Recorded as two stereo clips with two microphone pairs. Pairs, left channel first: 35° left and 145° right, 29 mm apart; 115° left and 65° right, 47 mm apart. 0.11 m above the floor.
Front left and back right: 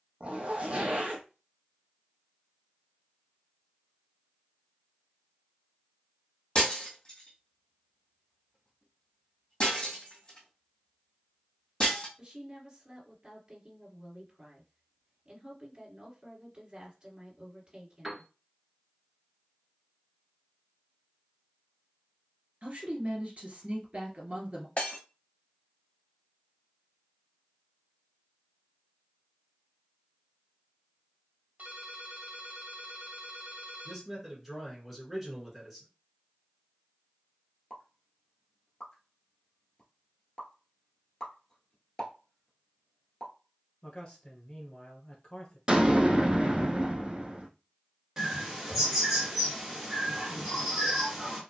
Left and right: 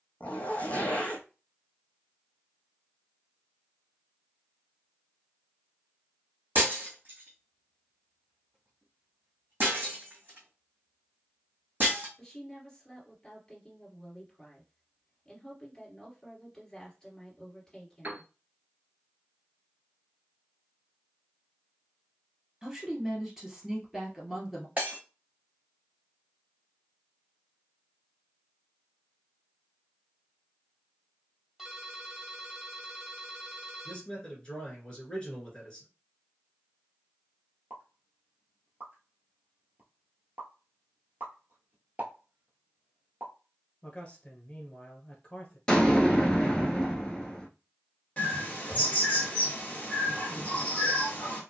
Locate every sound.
0.2 s a zipper: 175° left, 0.8 m
6.5 s breaking glass: 20° right, 2.0 m
12.2 s a woman speaking: 175° right, 2.0 m
18.0 s a piano: 65° right, 0.7 m
22.6 s a woman speaking: 140° right, 1.6 m
24.8 s breaking glass: straight ahead, 1.9 m
31.6 s a ringtone: 150° right, 1.6 m
33.9 s a man speaking: 130° left, 1.5 m
37.7 s a pop: 20° right, 1.1 m
43.8 s a man speaking: 60° left, 1.2 m
45.7 s an explosion: straight behind, 0.9 m
48.2 s a bird: 155° left, 1.8 m